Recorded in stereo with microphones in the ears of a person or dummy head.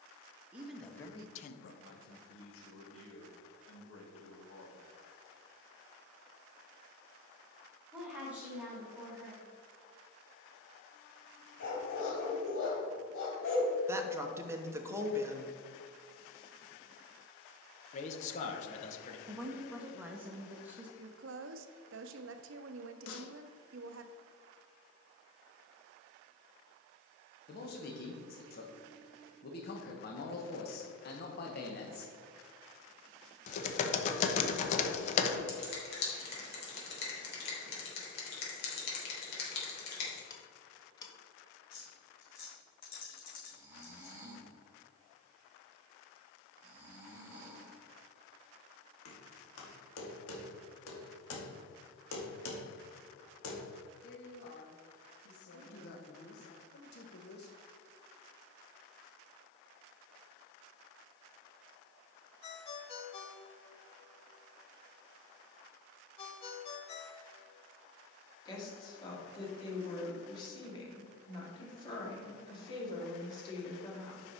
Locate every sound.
0.5 s a man speaking: 10° right (ahead or behind), 1.6 m; by 1.7 s 70° left (ahead or behind), 1.1 m
1.8 s a man speaking: 70° left (ahead or behind), 2 m
7.9 s a woman speaking: 5° right (ahead or behind), 2.0 m
11.6 s a dog barking: 80° left, 3 m
13.9 s a man speaking: 15° right (ahead or behind), 1.0 m
17.9 s a man speaking: 45° left (ahead or behind), 1.3 m
19.3 s a woman speaking: 5° right (ahead or behind), 0.8 m
21.0 s a woman speaking: 65° right (ahead or behind), 0.6 m
23.1 s a snare drum: 85° left, 1.2 m
27.5 s a man speaking: 50° left (ahead or behind), 1.3 m
33.5 s typing on a keyboard: 45° left (ahead or behind), 0.9 m
35.5 s a finger snap: 65° left (ahead or behind), 3.5 m
40.3 s ticking: 20° left (ahead or behind), 1.2 m
41.7 s tapping: 45° left (ahead or behind), 3.5 m
43.5 s snoring: 15° right (ahead or behind), 2 m
49.0 s knocking: 85° left, 2 m
54.0 s a woman speaking: 60° left (ahead or behind), 1.5 m
55.5 s a man speaking: 50° left (ahead or behind), 1.4 m
62.4 s a ringtone: 30° left (ahead or behind), 1.2 m
68.5 s a woman speaking: 25° left (ahead or behind), 3 m